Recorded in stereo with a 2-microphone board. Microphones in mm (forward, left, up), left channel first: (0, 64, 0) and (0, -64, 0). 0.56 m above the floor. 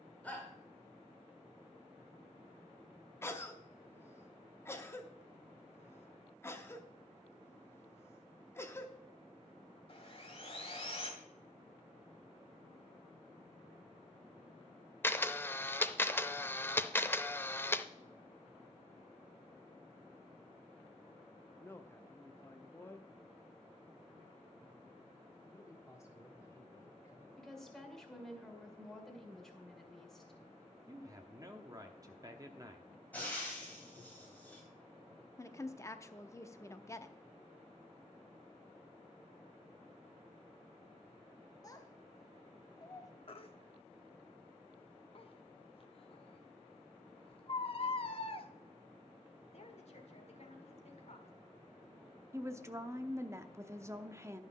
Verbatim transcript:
Because Spanish women are worth more than English women, at least. You have no right to beg at night. When it comes to actual use, we don't get it. He was drawing the nap with his own hand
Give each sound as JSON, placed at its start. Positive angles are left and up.
{"t": 0.2, "sound": "a shout", "side_deg": 10, "distance_m": 2.0}
{"t": 3.2, "sound": "a cough", "side_deg": 20, "distance_m": 0.8}
{"t": 9.9, "sound": "sawing", "side_deg": 45, "distance_m": 2.5}
{"t": 15.0, "sound": "a camera shutter", "side_deg": 15, "distance_m": 0.6}
{"t": 21.6, "sound": "a man speaking", "side_deg": 20, "distance_m": 0.6}
{"t": 25.5, "sound": "a man speaking", "side_deg": 25, "distance_m": 2.0}
{"t": 27.4, "sound": "a woman speaking", "side_deg": 5, "distance_m": 2.0}
{"t": 30.9, "sound": "a man speaking", "side_deg": -25, "distance_m": 0.9}
{"t": 33.1, "sound": "frying", "side_deg": 10, "distance_m": 3.5}
{"t": 35.4, "sound": "a woman speaking", "side_deg": 25, "distance_m": 0.6}
{"t": 41.6, "sound": "a child speaking", "side_deg": 30, "distance_m": 0.7}
{"t": 43.3, "sound": "a baby crying", "side_deg": 45, "distance_m": 0.8}
{"t": 49.5, "sound": "a woman speaking", "side_deg": 55, "distance_m": 1.8}
{"t": 52.3, "sound": "a woman speaking", "side_deg": -20, "distance_m": 0.7}